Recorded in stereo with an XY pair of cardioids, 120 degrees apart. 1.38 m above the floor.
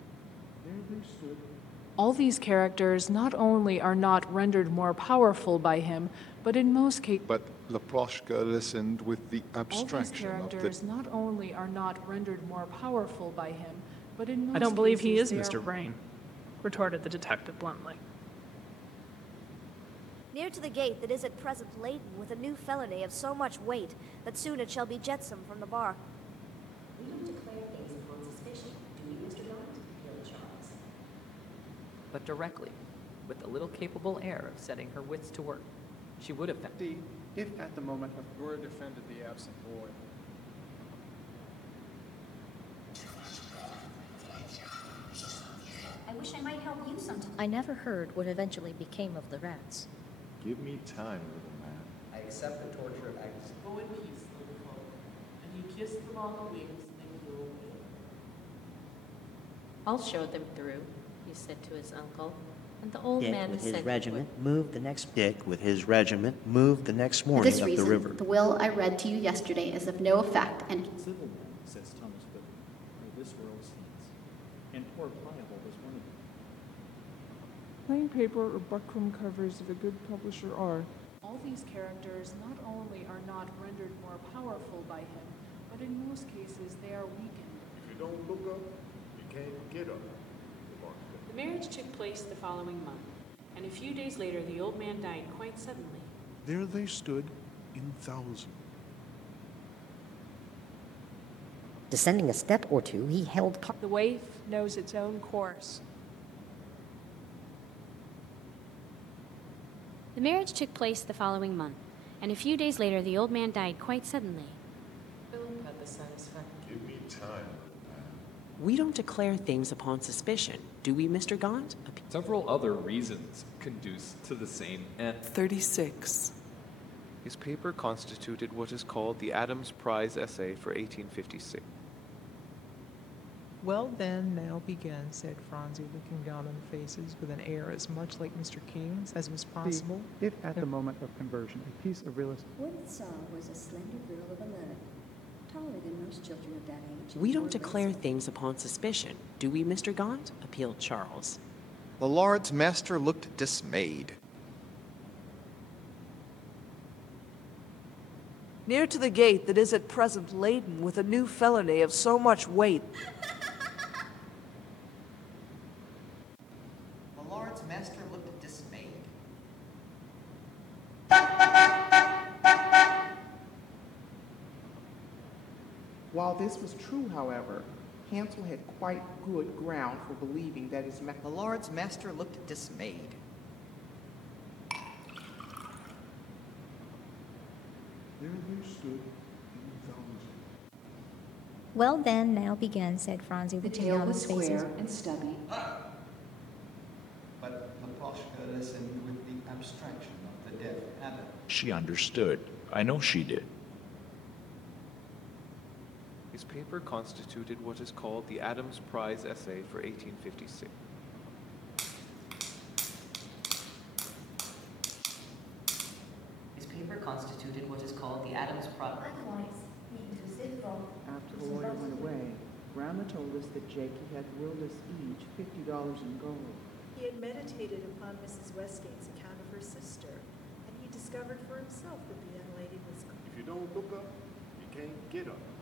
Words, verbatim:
All these characters not only are not rendered more powerful by him, but in most cases... But Laproshka listened with the abstraction All these characters of the... not only are not rendered more powerful by him, but in most I don't believe he is Mister Are... Brain, retorted the detective bluntly. Near to the gate that is at present laden with a new felony of so much weight that soon it shall be jetsam from the bar. We don't declare things upon suspicion, do we, Mister Gaunt? Lord Charles. But directly, with a little capable air of setting her wits to work. She would have found... See, if at the moment of Gura defended the absent boy. I wish I might help you sometime. I never heard what eventually became of the rats. Give me time, little man. I accept the torture of Agnes. Go in peace, little folk. And he kissed them on the wings and they flew away. I'll show them through, he said to his uncle. And the old Dick man with his regiment moved the next Dick with his regiment moved the next morning up reason, the river. The will I read to you yesterday is of no effect and civil men, says Thomas Whitman, are this world saints, and poor Pliable was one of them. Plain paper or buckram covers of a good publisher are. All these characters not only are not rendered more powerful by him, but in most cases they are weakened. If you don't look up, you can't get up. The marriage took place the following month, and a few days later the old man died quite suddenly. There they stood in thousands. Descending a step or two, he held... The waif knows its own course. The marriage took place the following month, and a few days later the old man died quite suddenly. Philip had the satisfaction. Give me time. We don't declare things upon suspicion, do we, Mister Gaunt? Several other reasons conduce to the same end. thirty-six. His paper constituted what is called the Adams Prize Essay for eighteen fifty-six. Well then, now begin, said Phronsie, looking down on the faces with an air as much like Mister King's as was possible. If at the moment of conversion, a piece of real estate... What it saw was a slender girl of eleven. Taller than most children of that age. We don't declare things upon suspicion, do we, Mister Gaunt? Appealed Charles. Lillard's master looked dismayed. Near to the gate that is at present laden with a new felony of so much weight. Lillard's master looked dismayed. While this was true, however, Hansel had quite good ground for believing that his ma- Lillard's master looked dismayed. There they stood in thousands. Well then, now begin, said Phronsie. The tail was square and stubby. Ah. But Laproshka listened with the abstraction of the deaf abbot. She understood. I know she did. His paper constituted what is called the Adams Prize Essay for eighteen fifty-six. His paper constituted what is called the Adams Prize. After the lawyer went away, Grandma told us that Jakey had willed us each fifty dollars in gold. He had meditated upon Missus Westgate's account of her sister, and he discovered for himself that the young lady was... If you don't look up, you can't get up.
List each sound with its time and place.
0.6 s a man speaking: 40° left, 2.5 m
2.0 s a woman speaking: 45° left, 0.7 m
7.3 s a man speaking: 25° right, 0.6 m
9.7 s a woman speaking: 50° right, 1.8 m
14.5 s a woman speaking: 25° right, 0.9 m
20.3 s a woman speaking: 50° right, 0.7 m
26.9 s a woman speaking: 65° right, 6 m
32.1 s a man speaking: 30° left, 1.4 m
36.8 s a man speaking: 15° right, 2.5 m
38.4 s a man speaking: 10° left, 2.5 m
43.0 s whispering: 30° left, 6 m
46.1 s a woman speaking: 50° left, 8 m
47.4 s a woman speaking: 35° left, 1.1 m
50.4 s a man speaking: 5° right, 1.6 m
52.1 s a man speaking: 65° left, 6 m
53.6 s a woman speaking: 10° left, 9.5 m
59.9 s a woman speaking: 65° left, 3 m
63.2 s a man speaking: 10° left, 0.9 m
65.2 s a man speaking: 65° left, 0.7 m
67.4 s a woman speaking: 35° right, 3 m
71.0 s a man speaking: 60° left, 2 m
77.9 s a woman speaking: 65° left, 0.5 m
81.2 s a woman speaking: 55° right, 3 m
87.8 s a man speaking: 60° left, 5 m
91.3 s a woman speaking: 50° right, 4 m
96.4 s a man speaking: 30° left, 0.7 m
101.9 s a man speaking: 60° right, 0.7 m
103.8 s a woman speaking: 60° right, 0.7 m
110.2 s a woman speaking: 70° right, 0.5 m
115.3 s a woman speaking: 65° right, 5 m
116.6 s a man speaking: 10° left, 8 m
118.6 s a woman speaking: 65° left, 0.8 m
122.1 s a man speaking: 45° left, 1.7 m
125.2 s a woman speaking: 45° left, 0.9 m
127.2 s a man speaking: 10° right, 0.6 m
133.6 s a woman speaking: 40° left, 0.9 m
139.6 s a man speaking: 40° right, 0.5 m
142.6 s a woman speaking: 25° right, 3.5 m
147.2 s a woman speaking: 30° left, 0.8 m
152.0 s a man speaking: 15° right, 0.6 m
158.7 s a woman speaking: 60° left, 0.6 m
162.9 s laughter: 35° right, 4 m
167.2 s a man speaking: straight ahead, 8.5 m
171.1 s a car horn: 60° left, 3 m
176.1 s a woman speaking: 35° left, 1.7 m
181.2 s a man speaking: 25° left, 1.9 m
184.7 s a clink: 10° right, 6.5 m
188.2 s a man speaking: 50° left, 2.5 m
191.8 s a woman speaking: 50° left, 0.9 m
193.6 s a woman speaking: 65° right, 3 m
195.5 s a shout: 15° right, 8.5 m
197.4 s a man speaking: 55° right, 8 m
201.5 s a man speaking: 55° left, 1.0 m
206.3 s a man speaking: 30° left, 1.7 m
211.8 s a pop: 30° right, 4.5 m
216.6 s a man speaking: 55° right, 8.5 m
219.0 s a woman speaking: 25° left, 8 m
221.1 s a woman speaking: 45° right, 2.0 m
227.0 s a woman speaking: 5° left, 4.5 m
233.2 s a man speaking: 20° right, 3.5 m